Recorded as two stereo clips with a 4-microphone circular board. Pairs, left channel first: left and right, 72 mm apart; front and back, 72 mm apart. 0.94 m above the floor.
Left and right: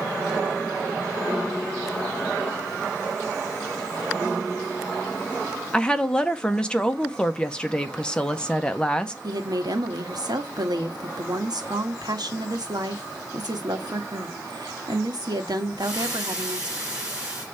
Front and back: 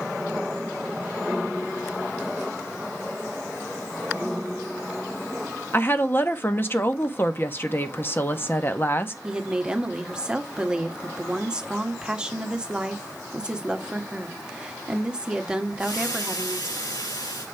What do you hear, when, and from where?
5.7 s a woman speaking: 20° left, 0.9 m
9.2 s a woman speaking: 105° right, 1.3 m
15.8 s frying: 5° right, 5 m